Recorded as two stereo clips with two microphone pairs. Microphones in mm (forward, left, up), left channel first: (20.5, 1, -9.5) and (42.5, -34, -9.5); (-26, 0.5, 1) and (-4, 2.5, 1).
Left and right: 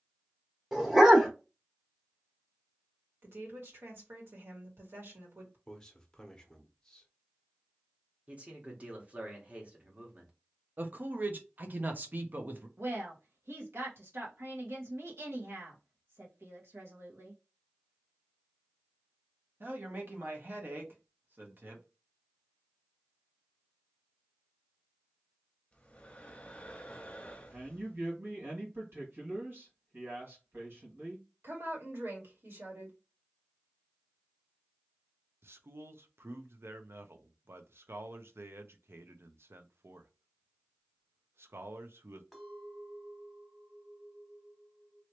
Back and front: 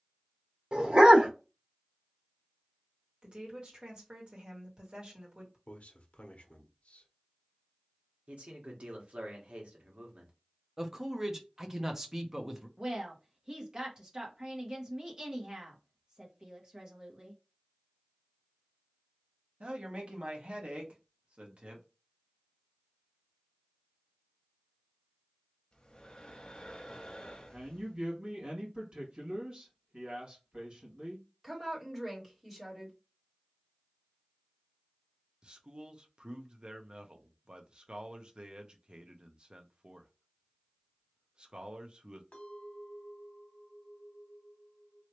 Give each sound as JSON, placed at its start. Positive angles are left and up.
{"t": 0.7, "sound": "a dog barking", "azimuth_deg": 20, "distance_m": 1.2}
{"t": 3.2, "sound": "a woman speaking", "azimuth_deg": -45, "distance_m": 2.0}
{"t": 5.7, "sound": "a man speaking", "azimuth_deg": -160, "distance_m": 0.9}
{"t": 8.3, "sound": "a man speaking", "azimuth_deg": -5, "distance_m": 1.3}
{"t": 10.8, "sound": "a man speaking", "azimuth_deg": -60, "distance_m": 0.8}
{"t": 12.8, "sound": "a woman speaking", "azimuth_deg": -55, "distance_m": 1.6}
{"t": 19.6, "sound": "a man speaking", "azimuth_deg": -25, "distance_m": 1.3}
{"t": 25.7, "sound": "breathing", "azimuth_deg": 165, "distance_m": 0.9}
{"t": 27.5, "sound": "a man speaking", "azimuth_deg": -35, "distance_m": 2.5}
{"t": 31.4, "sound": "a woman speaking", "azimuth_deg": -75, "distance_m": 2.0}
{"t": 35.4, "sound": "a man speaking", "azimuth_deg": -45, "distance_m": 0.7}
{"t": 42.3, "sound": "a clink", "azimuth_deg": -150, "distance_m": 1.1}